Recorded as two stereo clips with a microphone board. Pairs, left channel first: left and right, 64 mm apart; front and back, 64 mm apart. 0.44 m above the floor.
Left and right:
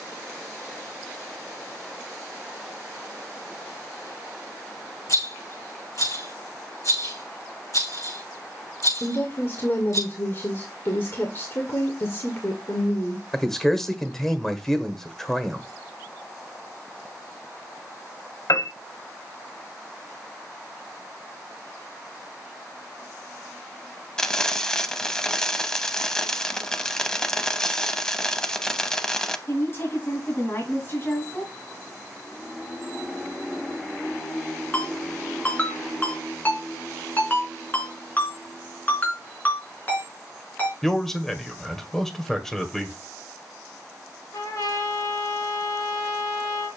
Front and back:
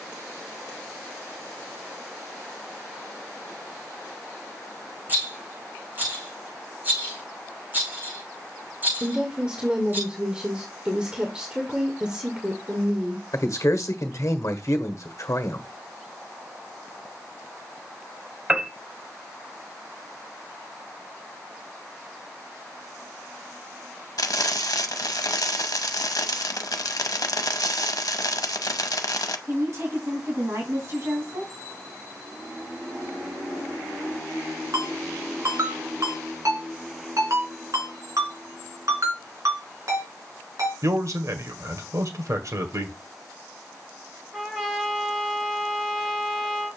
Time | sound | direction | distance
5.1 | a rattle | 120° left | 5.5 m
9.0 | a woman speaking | 110° left | 1.7 m
13.3 | a man speaking | 5° left | 1.3 m
18.5 | a piano | 110° left | 0.8 m
24.2 | frying | 10° left | 0.7 m
29.5 | a woman speaking | 140° left | 3 m
34.7 | a ringtone | 150° left | 3 m
40.8 | a man speaking | 175° left | 1.4 m
44.3 | a trumpet | 100° left | 2.5 m